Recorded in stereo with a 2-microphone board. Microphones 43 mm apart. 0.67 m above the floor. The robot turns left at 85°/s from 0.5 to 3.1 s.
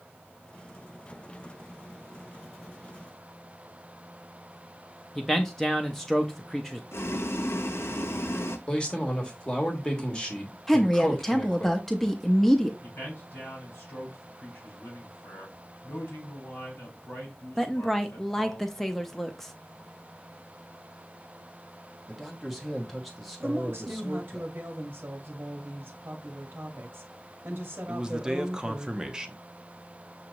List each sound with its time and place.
5.2 s a man speaking: 5° left (ahead or behind), 0.5 m
6.9 s boiling: 85° left, 0.6 m
8.7 s a man speaking: 20° left (ahead or behind), 1.2 m
10.7 s a woman speaking: 5° left (ahead or behind), 0.5 m
12.8 s a man speaking: 65° left (ahead or behind), 4 m
17.6 s a woman speaking: 5° left (ahead or behind), 0.5 m
22.1 s a man speaking: centre (ahead or behind), 1.2 m
23.4 s a woman speaking: 55° right (ahead or behind), 0.9 m
27.9 s a man speaking: 20° right (ahead or behind), 0.5 m